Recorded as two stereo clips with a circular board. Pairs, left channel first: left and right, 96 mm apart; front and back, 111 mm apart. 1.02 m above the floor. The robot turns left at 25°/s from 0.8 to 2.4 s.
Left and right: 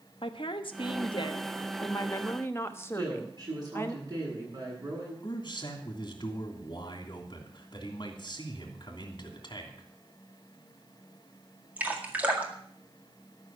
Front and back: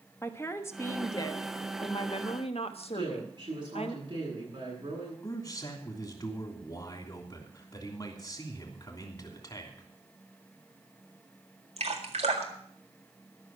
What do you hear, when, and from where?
0.2 s a woman speaking: 65° left, 1.3 m; by 3.9 s 25° left, 1.3 m
2.9 s a woman speaking: 140° right, 9 m
5.2 s a man speaking: 55° left, 3 m
11.8 s dripping: 165° right, 1.9 m